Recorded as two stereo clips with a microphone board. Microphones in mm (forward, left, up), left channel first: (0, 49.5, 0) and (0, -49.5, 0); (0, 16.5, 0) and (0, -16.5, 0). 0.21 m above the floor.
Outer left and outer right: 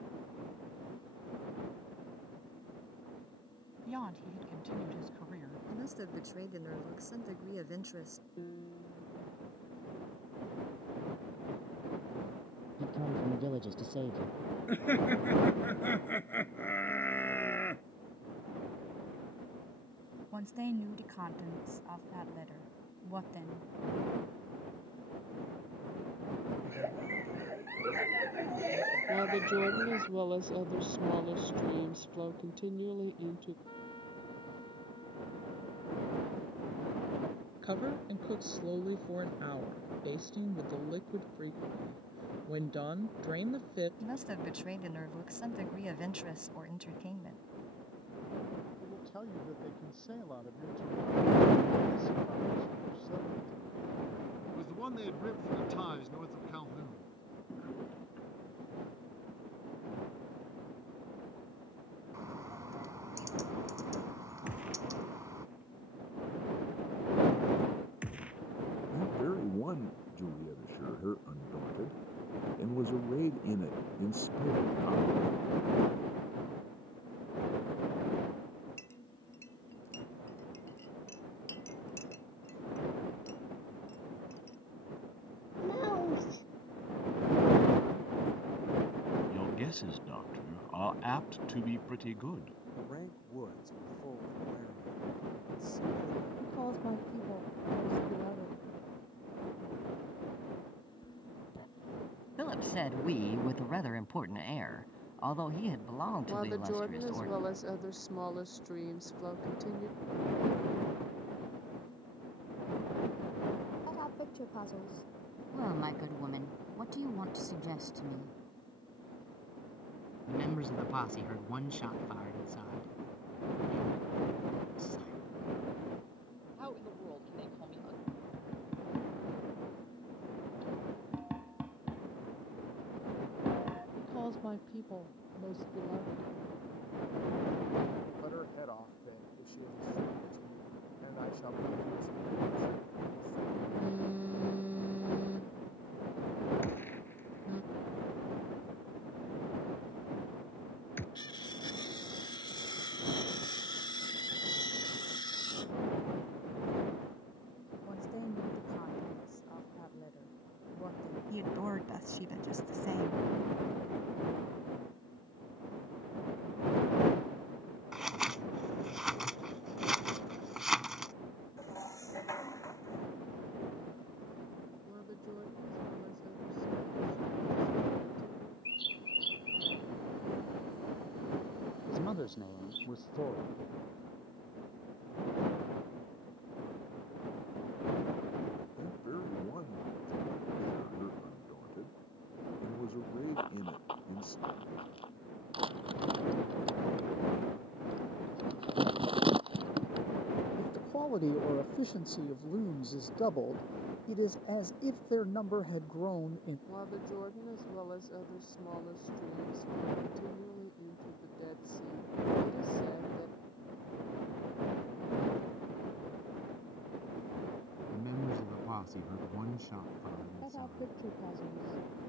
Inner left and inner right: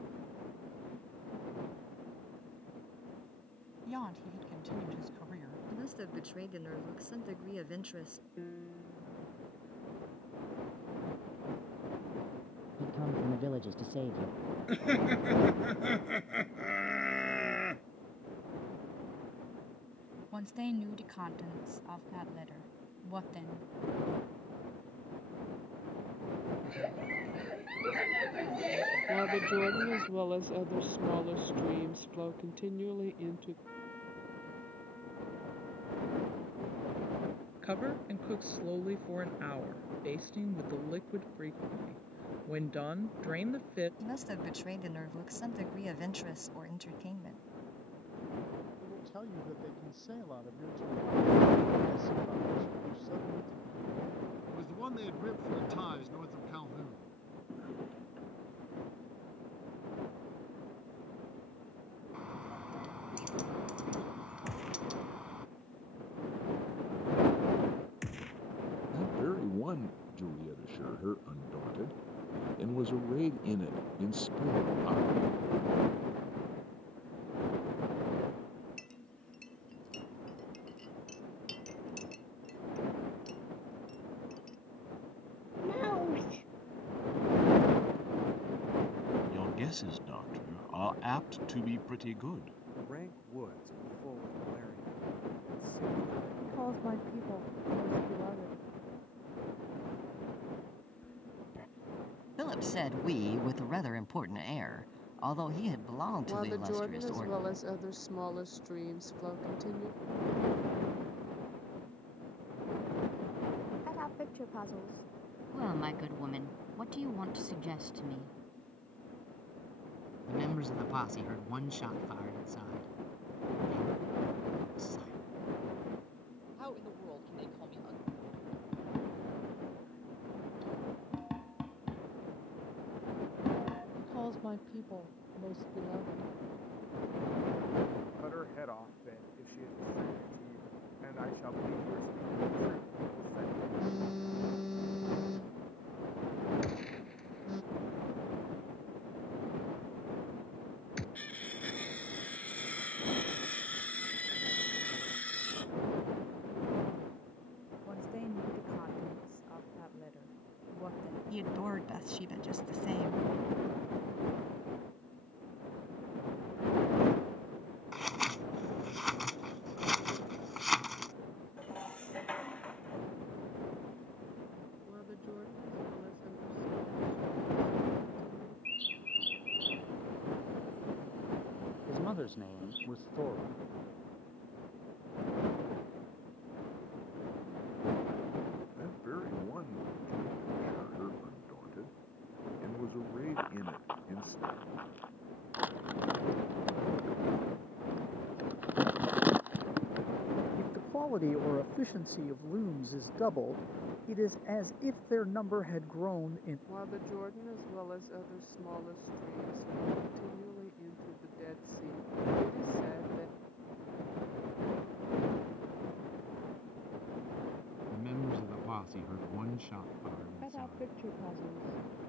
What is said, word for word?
Beyond, he had continued his career. He must have betrayed in her look some degree of interest. He come from the villages to save you. Once they knew the contents of that letter, what then? While the Jordan, as well as other smaller streams, flow continually into Cover and cook slowly for an hour, basting with the liquid frequently. When done, drain the fish. He must have betrayed in her look some degree of interest or entertainment. They will tell you that they can sail out of your territory. It was the one they had ripped from the ties north of Calhoun. That very one, Juliet assured her, undaunted, and was arrayed in it, in splendid armor. Your guesses, Doctor, are apt to be pretty good. The rank woods are full of malaria. He calls my people his beloved. Philip said we with a rather important air, although he had belonged to While the, the illustrious Jordan, as well as other smaller streams, flow continue. I got picture puzzles. Well, my good woman, what do you want to suggest to me? The members of the posse heard one shot fired inside. And silent. How in the world can they call me ugly? He calls my people most beloved. Cut her head off, then, if she is offended to you, and I shall be yours. Once they knew the contents of that letter, what then? He adored Bathsheba just the same. His mother's name was Thora. That very one, her undaunted, and was arrayed in it instantly. If the quality or efficiency of looms is doubled, it is as if their number had grown in. While the Jordan, as well as other smaller streams, flow continually into the Dead Sea, it is said that the members of the posse heard one shot fired inside. Cut out picture puzzles.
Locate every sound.
3.9 s a woman speaking: 10° right (ahead or behind)
5.7 s a woman speaking: 35° right (ahead or behind)
8.4 s a piano: 65° left (ahead or behind)
12.8 s a man speaking: 60° right (ahead or behind)
14.7 s laughter: 20° left (ahead or behind)
20.3 s a woman speaking: 30° right (ahead or behind)
26.6 s a giggle: 30° right (ahead or behind)
29.1 s a woman speaking: 60° right (ahead or behind)
33.6 s a trumpet: 65° left (ahead or behind)
37.6 s a woman speaking: 55° right (ahead or behind)
44.0 s a woman speaking: 10° right (ahead or behind)
48.8 s a man speaking: 10° left (ahead or behind)
54.5 s a man speaking: centre (ahead or behind)
57.5 s a drawer: 15° left (ahead or behind)
62.1 s a bird: 35° right (ahead or behind)
64.5 s a gunshot: 10° right (ahead or behind)
68.9 s a man speaking: 30° left (ahead or behind)
78.8 s a clink: 30° left (ahead or behind)
85.6 s a child speaking: 45° left (ahead or behind)
89.3 s a man speaking: 15° left (ahead or behind)
92.8 s a man speaking: 50° left (ahead or behind)
96.4 s a woman speaking: 70° left (ahead or behind)
101.0 s writing: 55° left (ahead or behind)
102.4 s a woman speaking: 15° left (ahead or behind)
106.3 s a woman speaking: centre (ahead or behind)
113.8 s a woman speaking: 60° left (ahead or behind)
115.5 s a woman speaking: 40° right (ahead or behind)
120.3 s a man speaking: 10° left (ahead or behind)
126.6 s a man speaking: 10° right (ahead or behind)
128.1 s tapping: 15° right (ahead or behind)
134.0 s a woman speaking: centre (ahead or behind)
138.2 s a man speaking: 70° left (ahead or behind)
143.8 s a phone buzzing: 15° right (ahead or behind)
146.6 s a gunshot: 25° left (ahead or behind)
151.2 s cutlery clinking: 55° left (ahead or behind)
157.9 s a woman speaking: 40° left (ahead or behind)
161.3 s a woman speaking: 30° right (ahead or behind)
167.9 s scissors: 5° right (ahead or behind)
171.6 s dishes clattering: 35° left (ahead or behind)
174.9 s a woman speaking: 50° right (ahead or behind)
178.7 s a bird: 60° left (ahead or behind)
181.9 s a man speaking: 50° left (ahead or behind)
188.8 s a man speaking: 75° left (ahead or behind)
193.4 s running footsteps: 80° left
195.5 s crumpling: 80° right
200.6 s a man speaking: 75° left (ahead or behind)
206.7 s a woman speaking: 55° left (ahead or behind)
217.9 s a man speaking: 45° right (ahead or behind)
220.4 s a woman speaking: 50° left (ahead or behind)